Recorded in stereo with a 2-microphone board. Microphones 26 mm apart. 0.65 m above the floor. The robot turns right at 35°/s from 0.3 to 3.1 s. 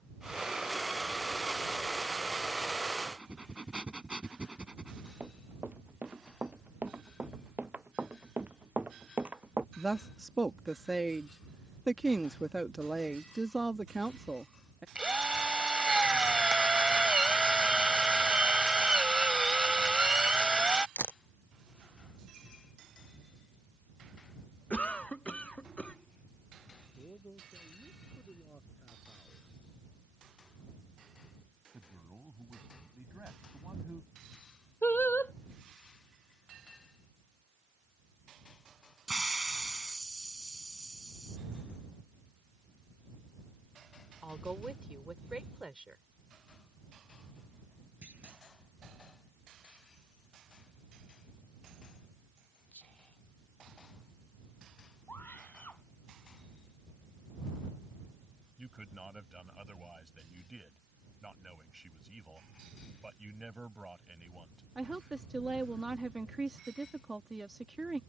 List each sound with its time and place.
3.0 s breathing: 35° right (ahead or behind)
5.2 s running footsteps: 65° right (ahead or behind)
9.8 s a woman speaking: 10° right (ahead or behind)
14.9 s a drill: 35° right (ahead or behind)
21.0 s a camera shutter: 80° left
24.7 s a cough: 50° left (ahead or behind)
26.9 s a man speaking: 65° left (ahead or behind)
31.7 s a man speaking: 65° right (ahead or behind)
34.8 s singing: 80° left
39.1 s a hiss: 20° right (ahead or behind)
44.2 s a woman speaking: 35° right (ahead or behind)
48.0 s a clunk: 55° right (ahead or behind)
52.7 s whispering: 60° left (ahead or behind)
55.1 s a scream: 85° left
58.6 s a man speaking: 10° right (ahead or behind)
64.8 s a woman speaking: 30° right (ahead or behind)